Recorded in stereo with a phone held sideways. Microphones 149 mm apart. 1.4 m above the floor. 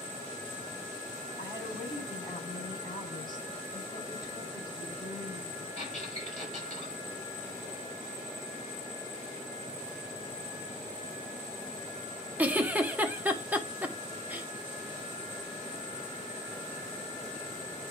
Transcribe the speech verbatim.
I had already been out many hours before it offered to join me.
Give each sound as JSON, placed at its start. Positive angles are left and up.
{"t": 1.4, "sound": "a woman speaking", "side_deg": 30, "distance_m": 9.0}
{"t": 5.8, "sound": "a squeak", "side_deg": 50, "distance_m": 6.0}
{"t": 12.4, "sound": "a giggle", "side_deg": -10, "distance_m": 1.1}